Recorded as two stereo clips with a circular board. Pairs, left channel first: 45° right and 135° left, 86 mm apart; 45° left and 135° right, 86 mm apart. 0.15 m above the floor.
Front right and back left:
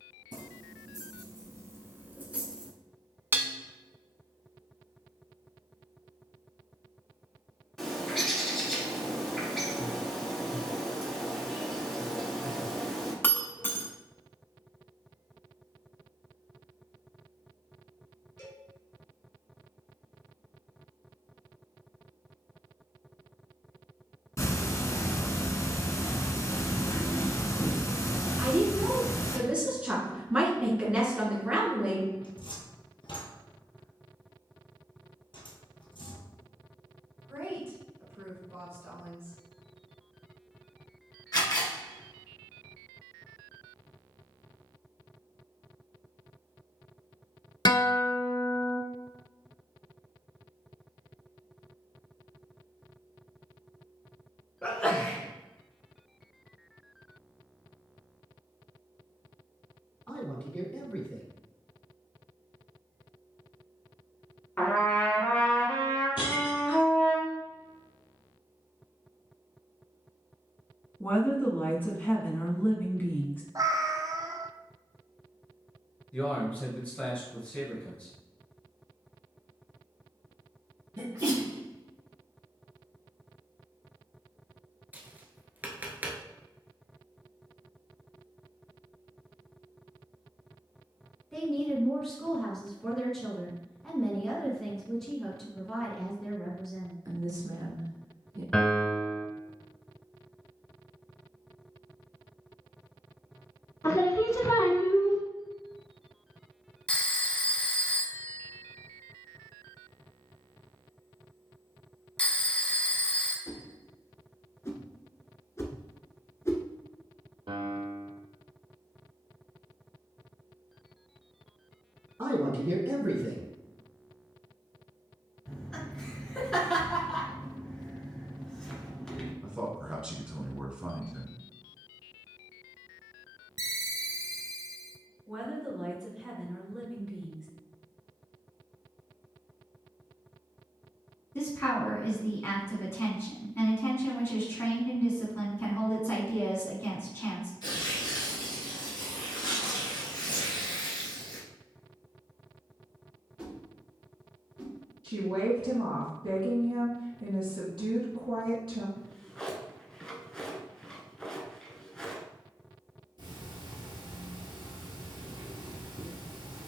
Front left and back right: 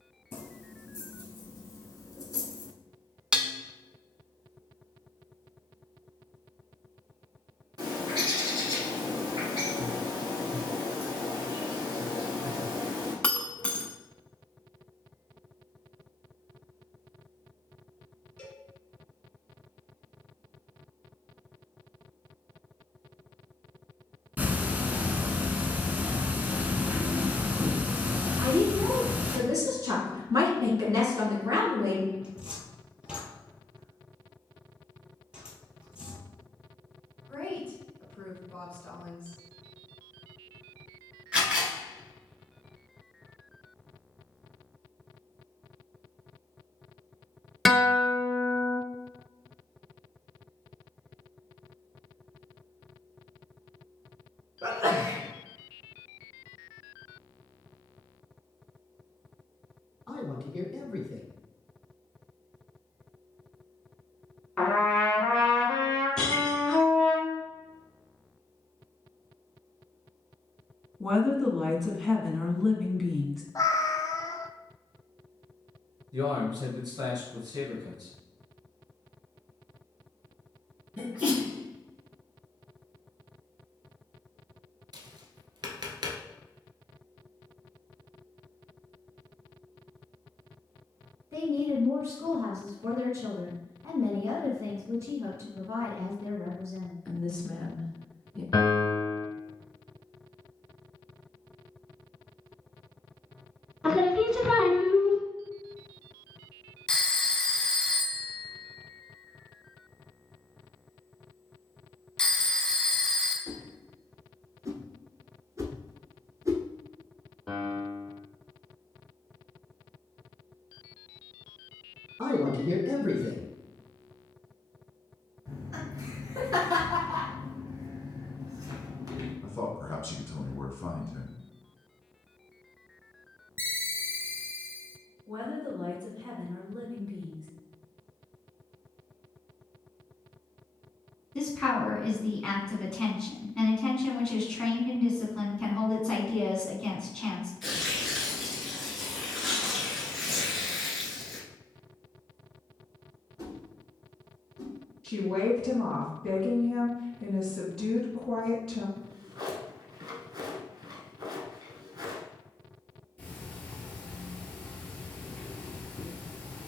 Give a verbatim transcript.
I didn't know. So this is Chuck. Might make a nest on the ground, maybe. Great, approved Bob Stallings. I want to hear everything. Whether the lights of heaven are living beings. The arms had been slashed with saber cuts. They needed more schoolhouses for their children, and many other things which he hoped to provide as their representative. And this man. Yeah. I want to hear everything. I thought perhaps you could tell me where to find him. Whether the lights of heaven are living beings. This power is the act of attention. An attention which is trained and disciplined can hold its ideas against chance. She waved him off, begging him in a subdued, quiet tone.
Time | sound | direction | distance
0.3 | keys jangling | 110° left | 1.7 m
3.3 | dishes clattering | 160° left | 0.8 m
7.8 | a bird | 125° right | 1.8 m
13.2 | breaking glass | 15° right | 0.7 m
18.4 | a cowbell | 20° right | 1.6 m
24.4 | ticking | 75° right | 0.6 m
28.4 | a woman speaking | 150° right | 1.9 m
32.2 | a cupboard door | 60° right | 1.1 m
37.3 | a woman speaking | 105° left | 1.6 m
41.3 | a camera shutter | 60° right | 1.6 m
47.6 | a guitar | 45° right | 0.6 m
54.6 | a sneeze | 110° right | 1.3 m
60.1 | a man speaking | 45° right | 1.5 m
64.6 | a trumpet | 25° right | 1.6 m
66.2 | breaking glass | 35° right | 1.8 m
71.0 | a woman speaking | 45° right | 1.1 m
73.5 | a cat meowing | 90° left | 0.5 m
76.1 | a man speaking | 115° right | 2 m
81.0 | a sneeze | 165° left | 1.9 m
84.9 | tapping | 155° right | 0.7 m
91.3 | a woman speaking | 125° right | 1.8 m
97.0 | a woman speaking | 120° left | 1.3 m
98.5 | a piano | 30° left | 1.1 m
103.8 | singing | 60° right | 0.6 m
106.9 | a phone ringing | 10° right | 0.6 m
113.5 | a whoosh | 95° right | 0.8 m
117.5 | a piano | 130° left | 0.8 m
122.2 | a man speaking | straight behind | 1.7 m
125.5 | laughter | 120° right | 1.9 m
129.4 | a man speaking | 65° left | 1.3 m
133.6 | a ringtone | 170° left | 0.6 m
135.3 | a woman speaking | 140° right | 2.0 m
141.3 | a woman speaking | 25° right | 1.5 m
147.6 | tearing paper | 45° right | 1.4 m
153.4 | a whoosh | 155° right | 2 m
155.0 | a woman speaking | 125° left | 2.5 m
159.0 | a drawer | 125° right | 0.9 m
163.2 | ticking | 115° left | 1.0 m